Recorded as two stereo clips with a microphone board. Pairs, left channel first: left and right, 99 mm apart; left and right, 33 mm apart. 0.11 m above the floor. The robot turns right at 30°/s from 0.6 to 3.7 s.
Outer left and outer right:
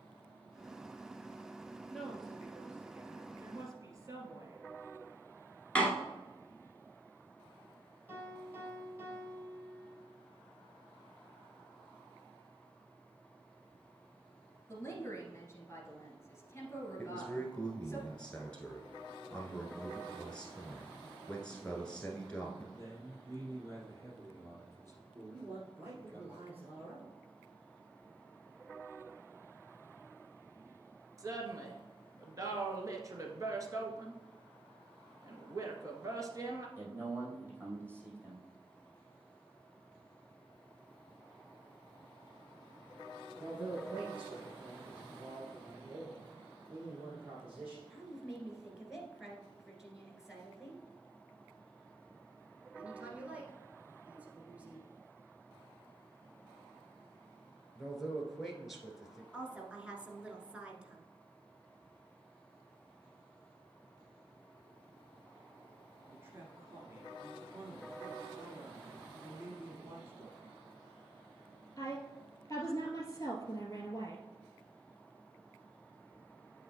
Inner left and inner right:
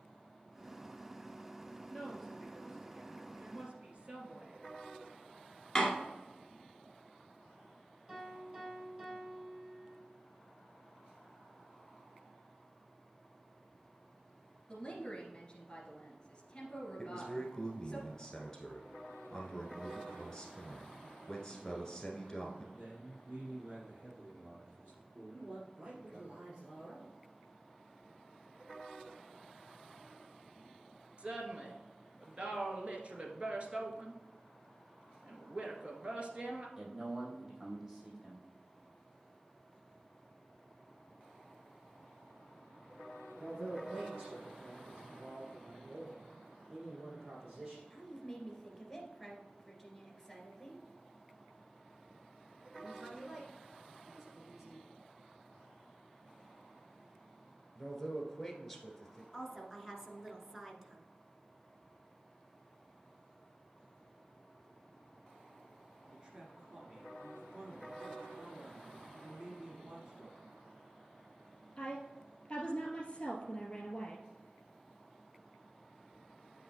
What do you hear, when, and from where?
1.9 s a woman speaking: 170° left, 1.7 m; by 4.7 s 135° right, 1.7 m
5.8 s a door slam: 10° left (ahead or behind), 1.3 m
8.1 s a piano: 20° right (ahead or behind), 3 m
14.7 s a woman speaking: 30° left (ahead or behind), 1.6 m
17.0 s a man speaking: 10° left (ahead or behind), 1.2 m
22.8 s a man speaking: 40° right (ahead or behind), 3.5 m
25.3 s a man speaking: 20° right (ahead or behind), 2 m
31.2 s a woman speaking: 35° right (ahead or behind), 1.5 m
36.8 s a man speaking: 20° right (ahead or behind), 3.5 m
43.4 s a man speaking: 15° right (ahead or behind), 3.5 m
47.9 s a woman speaking: 5° right (ahead or behind), 1.8 m
52.8 s a woman speaking: 15° right (ahead or behind), 1.8 m
57.8 s a man speaking: centre (ahead or behind), 1.5 m
59.3 s a woman speaking: 10° right (ahead or behind), 1.1 m
66.1 s a man speaking: 25° right (ahead or behind), 1.6 m
71.8 s a woman speaking: 30° left (ahead or behind), 2.5 m